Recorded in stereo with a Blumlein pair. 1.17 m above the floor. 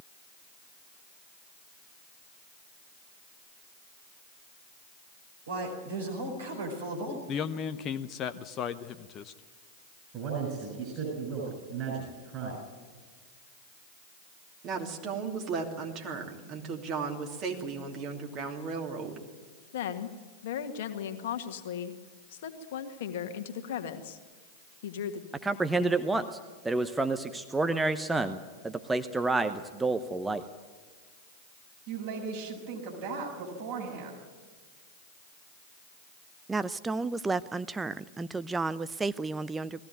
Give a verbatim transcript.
Why, there's a whole cupboard full of old... The young man came and sat beside the hypnotist. For one instant, he stood bewildered, imagining, crying. Not a stone was left unturned until John was safely on the Underground Railroad. Then, very gently and cautiously, slipped one finger into the crevice. He drew the... I comprehended at once that it was from this extraordinary sun that the place derived its doleful light. You ladies should think of that beforehand. Not a stone was left unturned until John was safely on the under...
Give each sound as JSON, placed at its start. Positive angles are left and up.
{"t": 5.5, "sound": "a man speaking", "azimuth_deg": -65, "distance_m": 5.0}
{"t": 7.3, "sound": "a man speaking", "azimuth_deg": 30, "distance_m": 0.8}
{"t": 10.1, "sound": "a man speaking", "azimuth_deg": -35, "distance_m": 6.5}
{"t": 14.6, "sound": "a woman speaking", "azimuth_deg": -35, "distance_m": 3.0}
{"t": 19.7, "sound": "a woman speaking", "azimuth_deg": 55, "distance_m": 1.8}
{"t": 25.3, "sound": "a man speaking", "azimuth_deg": -10, "distance_m": 0.9}
{"t": 31.9, "sound": "a woman speaking", "azimuth_deg": -50, "distance_m": 6.5}
{"t": 36.5, "sound": "a woman speaking", "azimuth_deg": -10, "distance_m": 0.5}